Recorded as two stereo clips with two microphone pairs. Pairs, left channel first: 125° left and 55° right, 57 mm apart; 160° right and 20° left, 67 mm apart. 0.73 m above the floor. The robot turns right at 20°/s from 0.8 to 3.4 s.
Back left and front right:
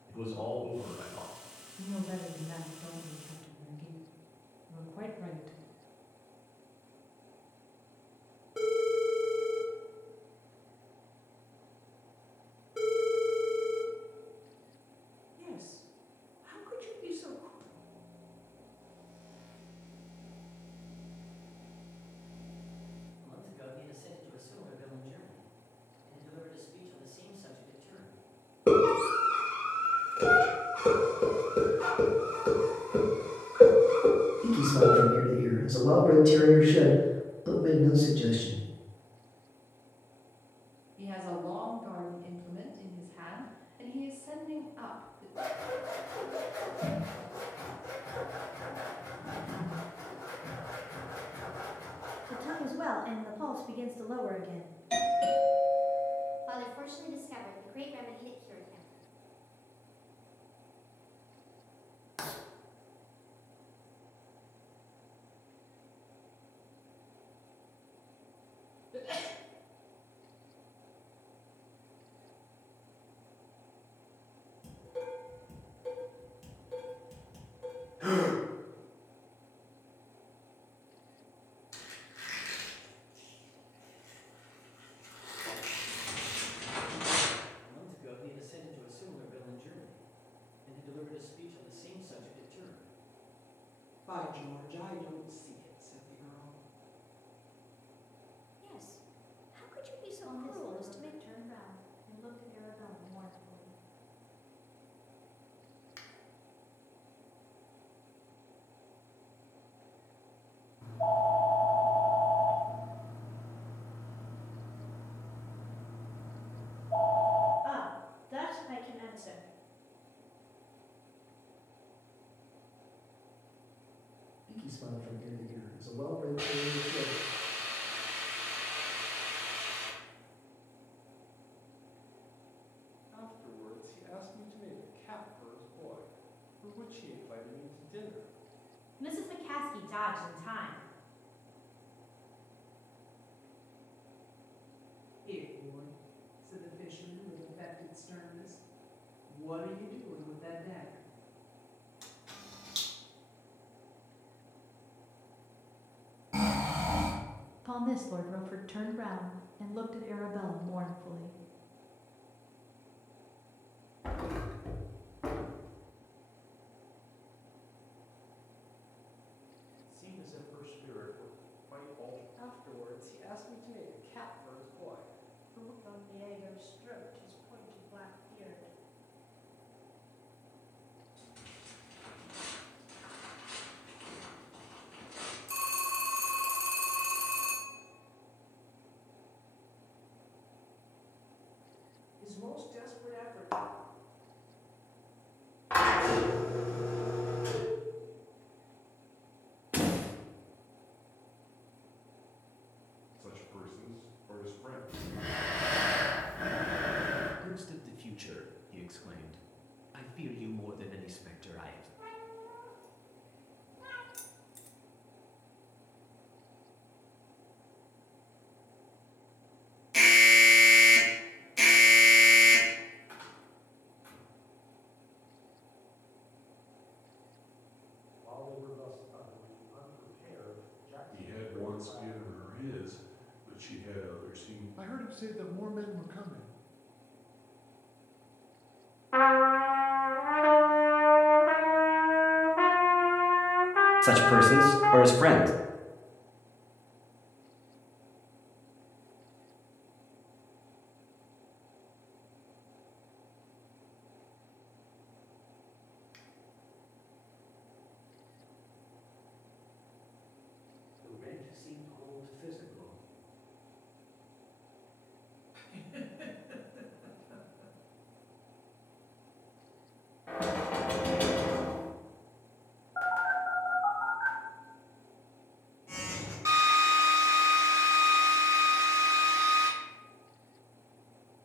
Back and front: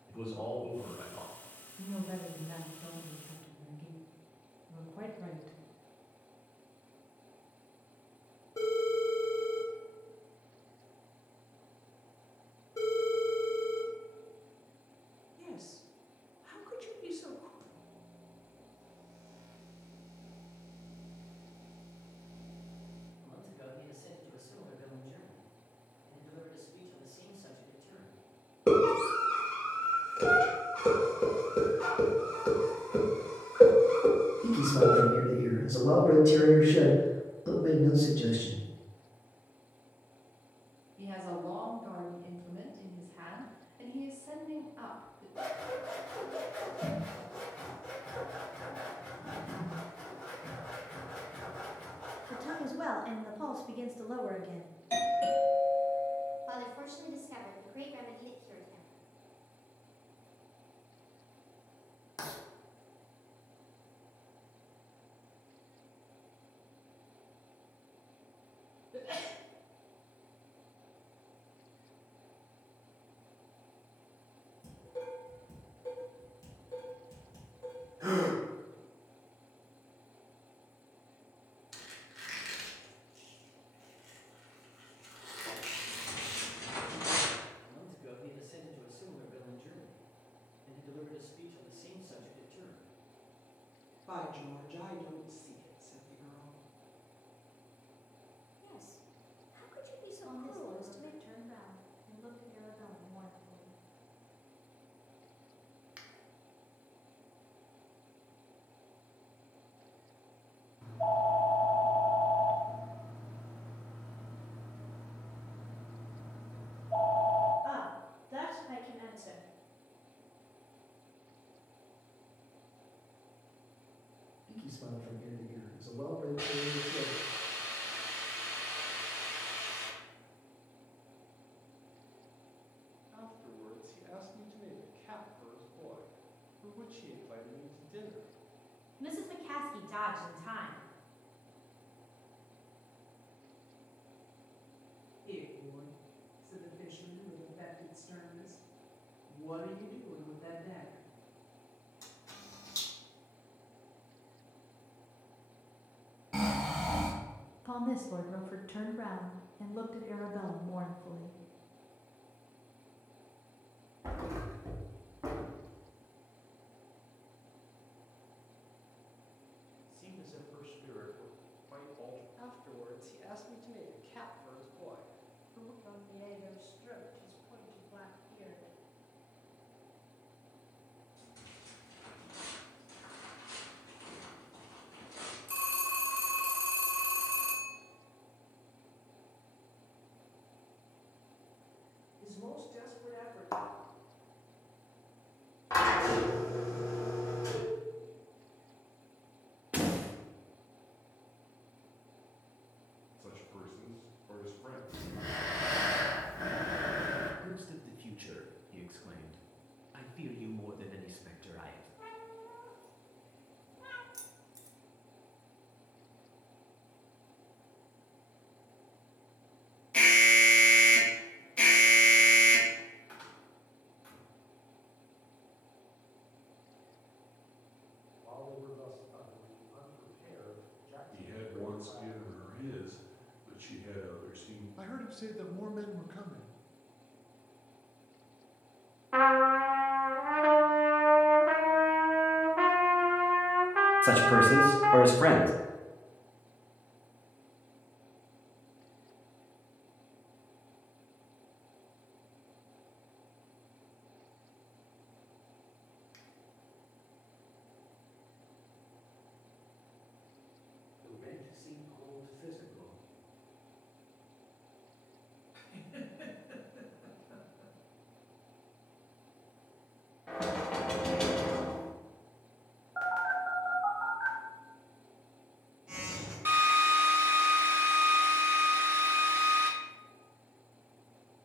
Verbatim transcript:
It was all over my mom. You know better than that, don't you, Captain Rankin? You were quite right. Yes. How could you be so cruel? Months ago, he was sent to a similar bill in Germany and delivered a speech on the same subject at Turin. He smiled from ear to ear, as a well-bred terrier should, but made no suggestion. He has a long garden implement in his hand, and he is sending up the... The tongue is well, and the pulse begins to lower again. Father fortunately discovered the great remedy that cured him. By George, I don't see it, said the Earl. Yes. How could you be so cruel as to make turn round and look at Arabella mournfully? Ah, that I can answer. He smiled from ear to ear, as a well-bred terrier should. Afterwards, he asked me to make a cap for his boy, for which he invited me to dinner. Missus McCaskey dodged in time. Here, boy, said the fisherman with affected sternness. What are you doing with that dagger? Upon this, Lord Rufford turned round and looked at Arabella mournfully. It seemed as if her spirit were quite altered. Afterwards, he asked me to make a cap for his boy. Don Diego stroked his pointed black beard. His most desperate effort. Such persons are his friends. Ghost of the future, he exclaimed. I fear you more than any spectre I have. His, but she had others. He... I heard him say that more men were coming. Such persons are his friends.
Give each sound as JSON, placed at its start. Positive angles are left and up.
{"t": 0.1, "sound": "a man speaking", "azimuth_deg": 125, "distance_m": 1.9}
{"t": 1.8, "sound": "a woman speaking", "azimuth_deg": 15, "distance_m": 0.8}
{"t": 8.6, "sound": "a phone ringing", "azimuth_deg": -140, "distance_m": 0.7}
{"t": 15.4, "sound": "a woman speaking", "azimuth_deg": -80, "distance_m": 0.7}
{"t": 17.6, "sound": "a microwave", "azimuth_deg": 5, "distance_m": 1.0}
{"t": 23.2, "sound": "a man speaking", "azimuth_deg": -170, "distance_m": 1.8}
{"t": 28.7, "sound": "a scream", "azimuth_deg": 145, "distance_m": 1.2}
{"t": 34.4, "sound": "a man speaking", "azimuth_deg": -165, "distance_m": 1.2}
{"t": 41.0, "sound": "a woman speaking", "azimuth_deg": -20, "distance_m": 1.1}
{"t": 45.4, "sound": "scissors", "azimuth_deg": 125, "distance_m": 1.7}
{"t": 52.3, "sound": "a woman speaking", "azimuth_deg": -55, "distance_m": 0.6}
{"t": 54.9, "sound": "a doorbell", "azimuth_deg": -175, "distance_m": 1.7}
{"t": 56.5, "sound": "a woman speaking", "azimuth_deg": -10, "distance_m": 1.0}
{"t": 62.2, "sound": "writing", "azimuth_deg": -145, "distance_m": 0.8}
{"t": 68.9, "sound": "a sneeze", "azimuth_deg": 55, "distance_m": 1.0}
{"t": 74.6, "sound": "dishes clattering", "azimuth_deg": -145, "distance_m": 1.6}
{"t": 78.0, "sound": "a gasp", "azimuth_deg": 50, "distance_m": 1.1}
{"t": 81.7, "sound": "a squeak", "azimuth_deg": 110, "distance_m": 1.1}
{"t": 85.9, "sound": "tearing paper", "azimuth_deg": -160, "distance_m": 1.9}
{"t": 87.6, "sound": "a man speaking", "azimuth_deg": 140, "distance_m": 1.3}
{"t": 94.1, "sound": "a woman speaking", "azimuth_deg": 115, "distance_m": 0.9}
{"t": 98.6, "sound": "a woman speaking", "azimuth_deg": -160, "distance_m": 0.5}
{"t": 100.2, "sound": "a woman speaking", "azimuth_deg": 85, "distance_m": 0.9}
{"t": 106.0, "sound": "a finger snap", "azimuth_deg": 90, "distance_m": 0.5}
{"t": 110.8, "sound": "a phone ringing", "azimuth_deg": 120, "distance_m": 0.6}
{"t": 117.6, "sound": "a woman speaking", "azimuth_deg": 30, "distance_m": 0.9}
{"t": 124.5, "sound": "a man speaking", "azimuth_deg": -40, "distance_m": 1.1}
{"t": 126.4, "sound": "a hiss", "azimuth_deg": -110, "distance_m": 1.9}
{"t": 133.1, "sound": "a man speaking", "azimuth_deg": 80, "distance_m": 0.6}
{"t": 139.0, "sound": "a woman speaking", "azimuth_deg": 80, "distance_m": 0.7}
{"t": 145.2, "sound": "a woman speaking", "azimuth_deg": 155, "distance_m": 1.2}
{"t": 152.0, "sound": "a camera shutter", "azimuth_deg": -135, "distance_m": 1.6}
{"t": 156.3, "sound": "snoring", "azimuth_deg": -75, "distance_m": 1.2}
{"t": 157.7, "sound": "a woman speaking", "azimuth_deg": -130, "distance_m": 0.5}
{"t": 164.0, "sound": "a thud", "azimuth_deg": 40, "distance_m": 0.9}
{"t": 169.9, "sound": "a man speaking", "azimuth_deg": 125, "distance_m": 0.7}
{"t": 172.4, "sound": "a man speaking", "azimuth_deg": 120, "distance_m": 0.7}
{"t": 175.8, "sound": "a woman speaking", "azimuth_deg": -135, "distance_m": 1.6}
{"t": 181.2, "sound": "tearing paper", "azimuth_deg": -160, "distance_m": 1.9}
{"t": 185.5, "sound": "a phone ringing", "azimuth_deg": -35, "distance_m": 0.7}
{"t": 192.2, "sound": "a woman speaking", "azimuth_deg": -135, "distance_m": 1.9}
{"t": 193.5, "sound": "a thud", "azimuth_deg": -135, "distance_m": 0.5}
{"t": 195.7, "sound": "a drill", "azimuth_deg": 175, "distance_m": 1.6}
{"t": 197.5, "sound": "a cowbell", "azimuth_deg": -170, "distance_m": 1.1}
{"t": 199.7, "sound": "a door slam", "azimuth_deg": -30, "distance_m": 0.6}
{"t": 203.2, "sound": "a man speaking", "azimuth_deg": 165, "distance_m": 0.7}
{"t": 204.9, "sound": "breathing", "azimuth_deg": -175, "distance_m": 1.2}
{"t": 207.4, "sound": "a man speaking", "azimuth_deg": 15, "distance_m": 0.5}
{"t": 212.0, "sound": "a cat meowing", "azimuth_deg": -95, "distance_m": 0.9}
{"t": 214.1, "sound": "keys jangling", "azimuth_deg": 40, "distance_m": 0.6}
{"t": 219.9, "sound": "an alarm", "azimuth_deg": -150, "distance_m": 0.6}
{"t": 223.1, "sound": "a cupboard door", "azimuth_deg": -100, "distance_m": 1.4}
{"t": 228.2, "sound": "a man speaking", "azimuth_deg": 150, "distance_m": 1.5}
{"t": 231.1, "sound": "a man speaking", "azimuth_deg": -35, "distance_m": 0.7}
{"t": 234.8, "sound": "a man speaking", "azimuth_deg": -55, "distance_m": 0.5}
{"t": 239.1, "sound": "a trumpet", "azimuth_deg": 85, "distance_m": 0.5}
{"t": 244.0, "sound": "a man speaking", "azimuth_deg": -140, "distance_m": 0.6}
{"t": 256.1, "sound": "a finger snap", "azimuth_deg": -175, "distance_m": 0.6}
{"t": 261.0, "sound": "a man speaking", "azimuth_deg": -165, "distance_m": 1.9}
{"t": 265.5, "sound": "a giggle", "azimuth_deg": -105, "distance_m": 1.6}
{"t": 270.3, "sound": "knocking", "azimuth_deg": 130, "distance_m": 0.7}
{"t": 273.0, "sound": "a phone buzzing", "azimuth_deg": 95, "distance_m": 0.9}
{"t": 276.4, "sound": "a drill", "azimuth_deg": -35, "distance_m": 0.5}